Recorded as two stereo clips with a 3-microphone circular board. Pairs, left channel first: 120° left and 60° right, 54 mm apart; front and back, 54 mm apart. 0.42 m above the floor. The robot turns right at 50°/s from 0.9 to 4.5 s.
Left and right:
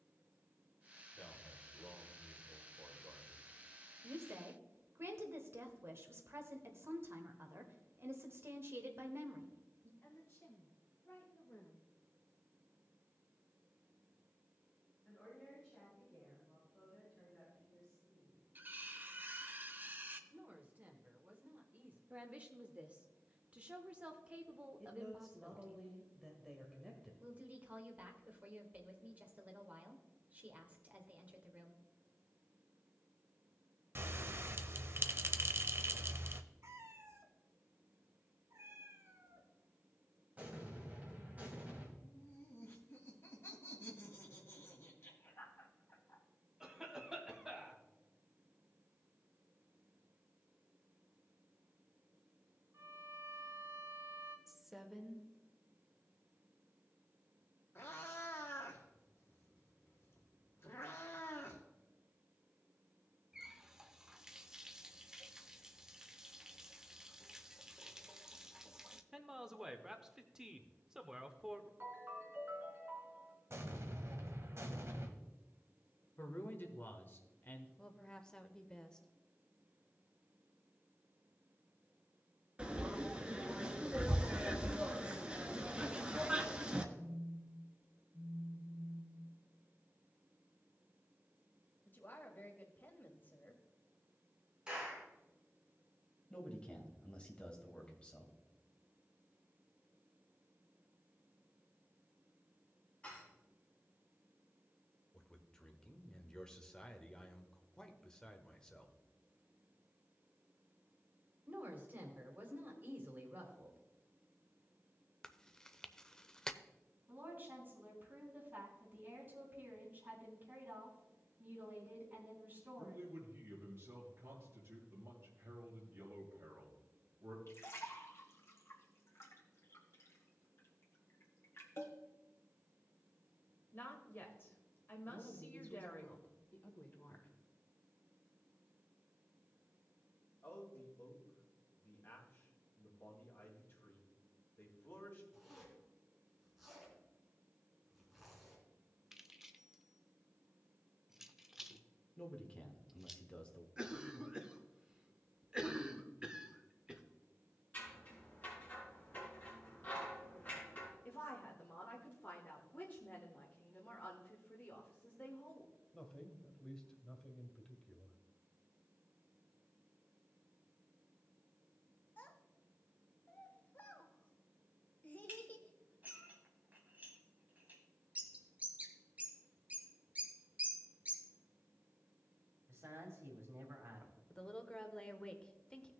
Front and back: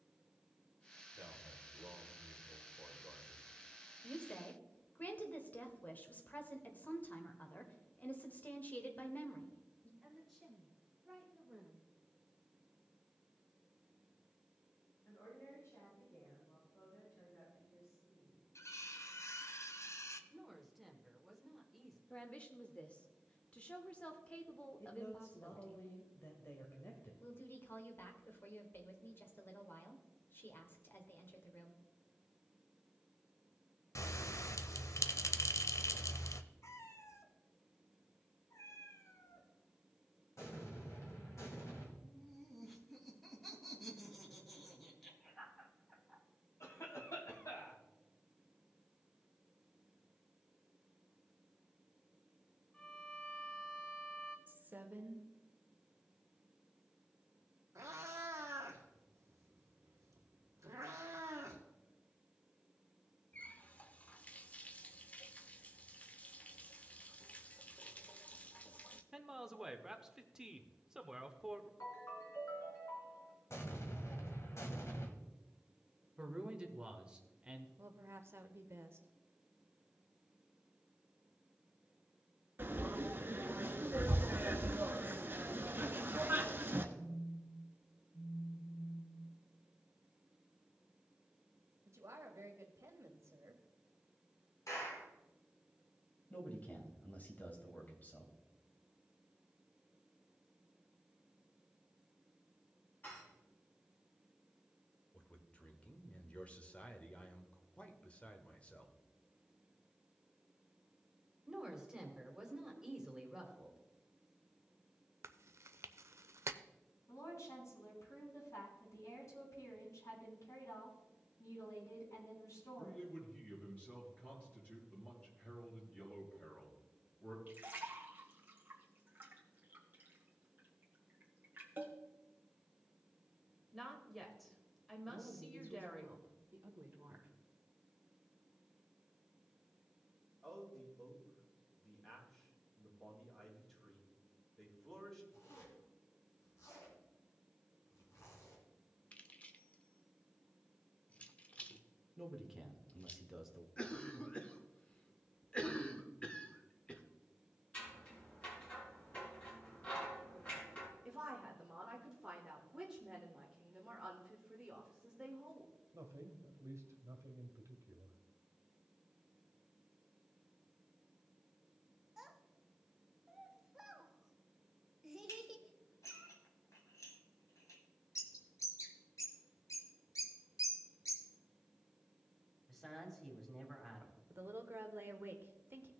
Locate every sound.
1.1 s a man speaking: 175° left, 1.8 m; by 3.9 s 45° right, 1.8 m
4.0 s a woman speaking: 70° right, 1.2 m; by 9.9 s 50° right, 1.2 m
10.0 s a woman speaking: 85° left, 1.9 m
15.1 s a woman speaking: 40° left, 5.5 m
18.6 s cutlery clinking: 10° right, 0.6 m
20.3 s a woman speaking: 90° right, 1.6 m
22.1 s a woman speaking: 30° right, 0.8 m
24.8 s a man speaking: 25° left, 1.4 m
27.2 s a woman speaking: 15° right, 1.5 m
34.0 s a bell: 20° right, 0.6 m
36.6 s a cat meowing: 30° right, 1.0 m
40.4 s an explosion: 5° right, 2.5 m
42.0 s laughter: 85° left, 3 m
46.6 s a cough: 20° left, 2.5 m
52.7 s a violin: 70° right, 2.5 m
54.5 s a woman speaking: 145° right, 1.0 m
57.8 s a cat meowing: 155° left, 2 m
63.3 s a running tap: 5° left, 0.6 m
69.1 s a man speaking: 120° right, 0.9 m
71.8 s a ringtone: 15° right, 2.5 m
73.5 s an explosion: 30° right, 1.2 m
76.2 s a man speaking: 115° left, 1.3 m
77.8 s a woman speaking: 170° right, 1.0 m
82.6 s frying: 130° right, 1.1 m
87.0 s a phone buzzing: straight ahead, 4 m
91.8 s a woman speaking: 165° left, 1.7 m
94.7 s a clap: 15° left, 4 m
96.3 s a man speaking: 55° left, 2 m
103.0 s dishes clattering: 55° left, 5.5 m
105.1 s a man speaking: 50° left, 1.2 m
111.5 s a woman speaking: 105° right, 1.9 m
115.2 s chewing: 165° right, 0.5 m
117.1 s a woman speaking: 10° right, 4.5 m
122.8 s a man speaking: 60° right, 2.5 m
127.5 s a splash: 130° left, 2.0 m
133.7 s a woman speaking: 90° left, 1.9 m
135.1 s a woman speaking: 150° left, 1.8 m
140.4 s a man speaking: 80° left, 3 m
145.3 s a zipper: 25° left, 3 m
149.1 s keys jangling: 15° left, 0.6 m
152.2 s a man speaking: 105° left, 1.3 m
153.8 s a cough: 15° right, 1.0 m
157.7 s scissors: 60° left, 4 m
161.1 s a woman speaking: 110° left, 1.2 m
165.9 s a man speaking: 165° right, 1.7 m
172.2 s a child speaking: 105° left, 1.1 m
175.3 s dishes clattering: 5° right, 2 m
178.2 s a bird: straight ahead, 1.5 m
182.7 s a man speaking: 85° right, 2.5 m
184.3 s a woman speaking: straight behind, 1.0 m